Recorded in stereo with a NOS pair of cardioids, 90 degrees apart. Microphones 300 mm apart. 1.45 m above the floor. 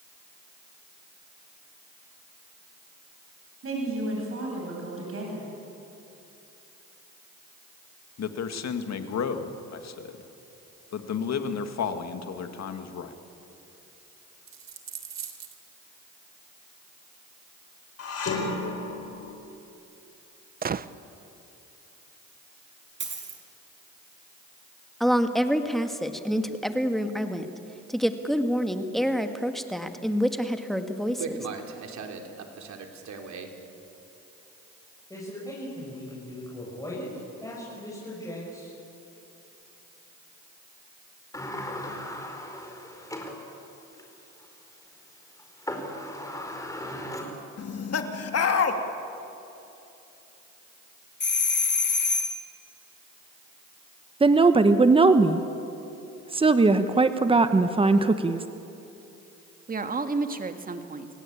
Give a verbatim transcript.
Maybe you and Father will go together. That their sins may grow, I said. Let them live in their folly until their time is ripe. Along every passage and into every room I went, to give good warning ere I approached that in which I had heard the voices. Where's Mart? I shouted up the shattered stairway. Is there anything we can do to avoid it? Asked Mister Jenks. Then nobody would know me. Sylvia had quite forgotten the fine cookies. We are all immature at some point.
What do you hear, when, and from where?
3.6 s a woman speaking: 45° right, 9 m
8.2 s a man speaking: 60° left, 2 m
14.5 s a dropped coin: 65° right, 3 m
18.0 s dishes clattering: 55° left, 4.5 m
20.6 s a gunshot: 30° right, 0.7 m
23.0 s a dropped coin: 40° right, 5.5 m
25.0 s a woman speaking: straight ahead, 2.0 m
31.2 s a man speaking: 65° right, 3.5 m
35.1 s a man speaking: 10° left, 7 m
41.3 s a sliding door: 10° left, 4.5 m
47.6 s laughter: 55° left, 2.5 m
51.2 s a doorbell: 35° left, 2 m
54.2 s a woman speaking: 20° right, 1.1 m
59.7 s a woman speaking: 30° right, 2 m